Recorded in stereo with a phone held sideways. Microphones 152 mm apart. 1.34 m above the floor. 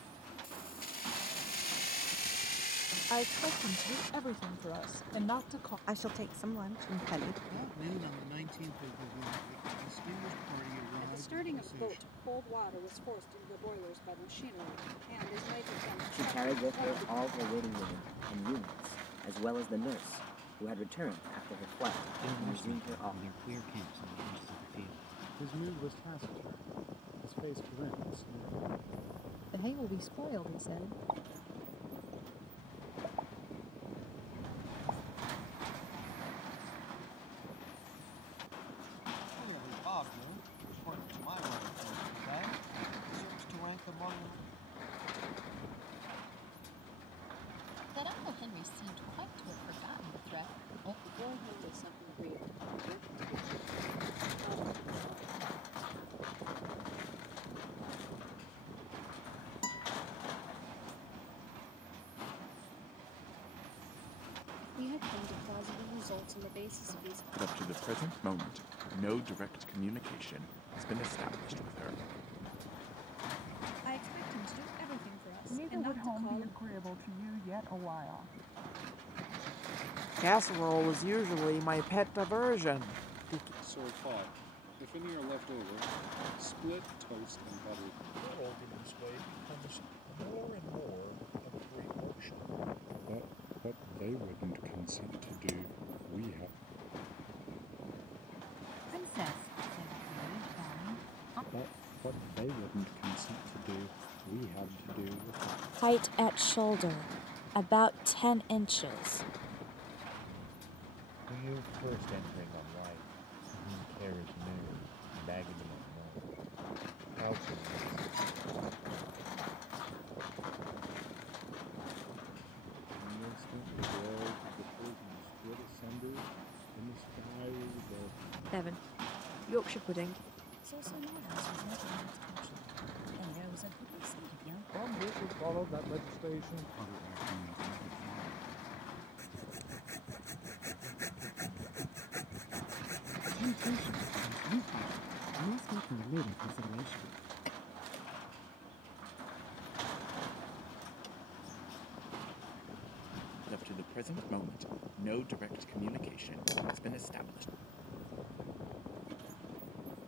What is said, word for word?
I expect him to do everything for us, and not to call. I shall take some lunch and Penny. About noon on the nineteenth of November, a distinguished party arrived. The starting of the boat to cold water was forced into the boilers by the machinery, and as night attempts. She carried with her all her waiting women and units, as well as the nurse, who had returned after her flight and resumed her off their clear camps on the Mississippi field. His mood was taciturn, his face grim and sneering. The hay will be spoiled, he said. That Uncle Henry seemed quite to have forgotten the threat. Oh, going home with something great. We had found plausible results on the basis of these. Up to the present moment, no direct communication has been established with her. I expect him to do everything for us. Neither would home be agreeable to you yet a while. Casserole is usually my pet diversion. So far, if any are left over, split, toast, and butter. World in this way becomes more and more a great workshop. But what they wouldn't consent to do, we have. Princess, said Paige, bowing. But what they wouldn't consent to do, we have to do with it. Height at shoulder, about ten inches. To you first entering on life, whom care is new, bagging them up more. Also, in the instant the world of the prison split asunder, in the sky was above. Evan, Yorkshire pudding. It's also known as was never in its country, and there was a goodly sight of young. From which we followed that legislation. Temptation and empire must be for later consideration. Up to the present moment, no direct communication has been established.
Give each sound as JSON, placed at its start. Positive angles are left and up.
{"t": 0.4, "sound": "keys jangling", "side_deg": 70}
{"t": 3.1, "sound": "a woman speaking", "side_deg": 30}
{"t": 5.9, "sound": "a woman speaking", "side_deg": -20}
{"t": 7.5, "sound": "a man speaking", "side_deg": -85}
{"t": 11.0, "sound": "a woman speaking", "side_deg": 90}
{"t": 16.1, "sound": "a man speaking", "side_deg": 10}
{"t": 22.2, "sound": "a man speaking", "side_deg": -55}
{"t": 25.4, "sound": "a man speaking", "side_deg": 35}
{"t": 29.5, "sound": "a woman speaking", "side_deg": 30}
{"t": 31.1, "sound": "a pop", "side_deg": -50}
{"t": 39.4, "sound": "a man speaking", "side_deg": 45}
{"t": 48.0, "sound": "a woman speaking", "side_deg": -35}
{"t": 51.0, "sound": "a woman speaking", "side_deg": -85}
{"t": 59.6, "sound": "a guitar", "side_deg": 35}
{"t": 64.6, "sound": "a woman speaking", "side_deg": -75}
{"t": 67.4, "sound": "a man speaking", "side_deg": 0}
{"t": 73.8, "sound": "a woman speaking", "side_deg": 70}
{"t": 75.5, "sound": "a woman speaking", "side_deg": -15}
{"t": 80.2, "sound": "a woman speaking", "side_deg": 15}
{"t": 83.6, "sound": "a man speaking", "side_deg": -75}
{"t": 88.0, "sound": "a man speaking", "side_deg": 70}
{"t": 93.1, "sound": "a man speaking", "side_deg": -70}
{"t": 95.5, "sound": "hammering", "side_deg": -55}
{"t": 98.9, "sound": "a woman speaking", "side_deg": -10}
{"t": 101.5, "sound": "a man speaking", "side_deg": 65}
{"t": 105.8, "sound": "a woman speaking", "side_deg": 35}
{"t": 111.3, "sound": "a man speaking", "side_deg": -80}
{"t": 118.1, "sound": "a violin", "side_deg": 70}
{"t": 123.0, "sound": "a man speaking", "side_deg": -70}
{"t": 128.5, "sound": "a woman speaking", "side_deg": 5}
{"t": 130.6, "sound": "a woman speaking", "side_deg": -70}
{"t": 134.7, "sound": "a man speaking", "side_deg": -25}
{"t": 136.8, "sound": "a man speaking", "side_deg": 15}
{"t": 139.2, "sound": "sawing", "side_deg": 20}
{"t": 143.2, "sound": "a woman speaking", "side_deg": 55}
{"t": 147.4, "sound": "a pop", "side_deg": 60}
{"t": 153.5, "sound": "a man speaking", "side_deg": 75}
{"t": 156.5, "sound": "crushing", "side_deg": 25}